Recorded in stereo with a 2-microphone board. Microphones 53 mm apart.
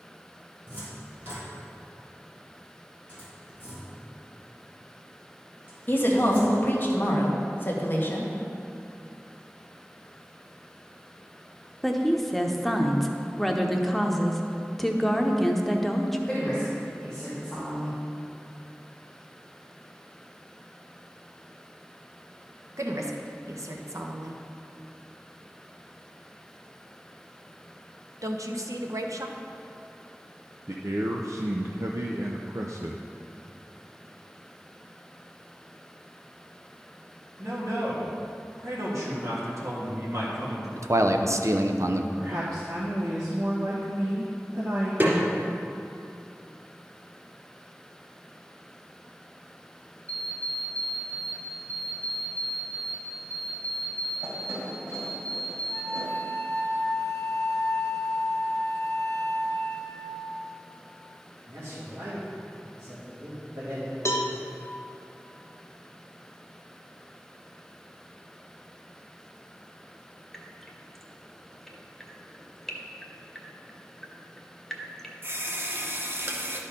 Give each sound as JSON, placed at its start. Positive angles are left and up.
{"t": 0.7, "sound": "a cupboard door", "side_deg": -40, "distance_m": 3.0}
{"t": 5.9, "sound": "a woman speaking", "side_deg": 40, "distance_m": 1.7}
{"t": 11.8, "sound": "a woman speaking", "side_deg": 5, "distance_m": 0.8}
{"t": 16.3, "sound": "a woman speaking", "side_deg": 10, "distance_m": 2.5}
{"t": 22.8, "sound": "a woman speaking", "side_deg": -65, "distance_m": 0.9}
{"t": 28.2, "sound": "a woman speaking", "side_deg": -80, "distance_m": 0.7}
{"t": 30.7, "sound": "a man speaking", "side_deg": -70, "distance_m": 0.5}
{"t": 37.4, "sound": "a man speaking", "side_deg": -70, "distance_m": 2.0}
{"t": 40.8, "sound": "a man speaking", "side_deg": -65, "distance_m": 0.6}
{"t": 42.1, "sound": "a woman speaking", "side_deg": -85, "distance_m": 1.9}
{"t": 45.0, "sound": "a snare drum", "side_deg": -40, "distance_m": 2.5}
{"t": 50.1, "sound": "an alarm clock", "side_deg": -70, "distance_m": 3.0}
{"t": 55.7, "sound": "a flute", "side_deg": 65, "distance_m": 1.3}
{"t": 61.5, "sound": "a man speaking", "side_deg": -50, "distance_m": 3.0}
{"t": 64.0, "sound": "a cowbell", "side_deg": 65, "distance_m": 0.9}
{"t": 70.3, "sound": "dripping", "side_deg": 5, "distance_m": 0.8}
{"t": 75.2, "sound": "a running tap", "side_deg": -45, "distance_m": 0.7}